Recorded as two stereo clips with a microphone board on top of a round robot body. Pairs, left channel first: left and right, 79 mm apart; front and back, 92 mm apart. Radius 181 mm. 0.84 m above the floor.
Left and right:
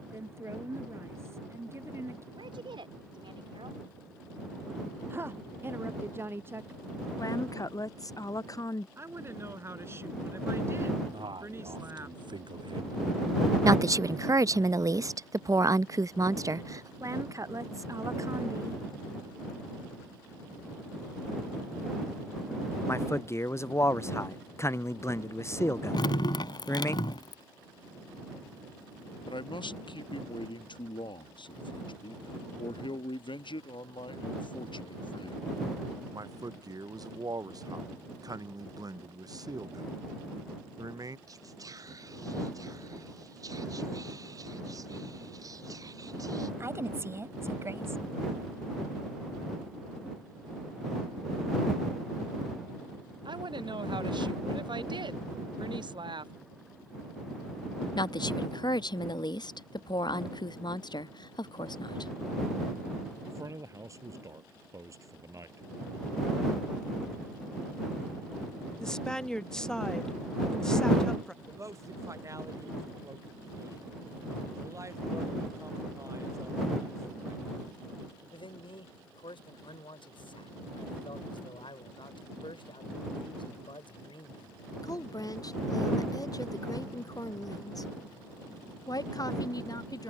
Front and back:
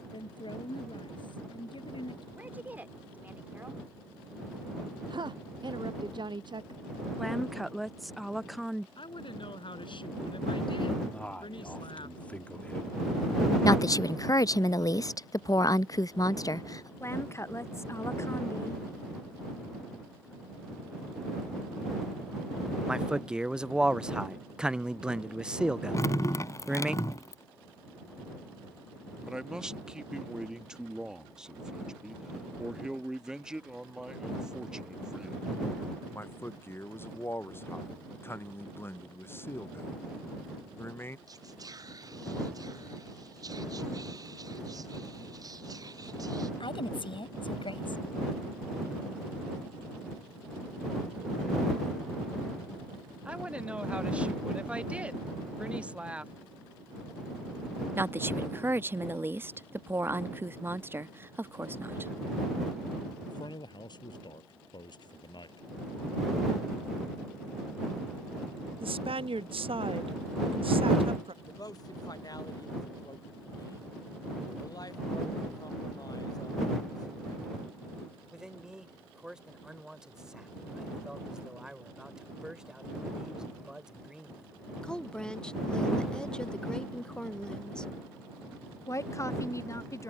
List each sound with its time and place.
0.1 s a woman speaking: 35° right
2.4 s a woman speaking: 105° right
5.1 s a woman speaking: 150° right
7.2 s a woman speaking: 90° left
9.0 s a woman speaking: 30° right
11.1 s a man speaking: 75° right
13.6 s a woman speaking: 45° right
17.0 s a woman speaking: 55° right
22.9 s a man speaking: 105° left
25.9 s dripping: 60° left
29.3 s a man speaking: 95° left
36.1 s a man speaking: 60° right
41.3 s whispering: 130° right
46.6 s a woman speaking: 35° right
53.2 s a woman speaking: 105° right
58.0 s a woman speaking: 115° left
63.3 s a man speaking: 40° right
68.8 s a woman speaking: 170° left
71.4 s a man speaking: 45° right
78.3 s a man speaking: 95° left
84.8 s a woman speaking: 80° left
88.9 s a woman speaking: 55° left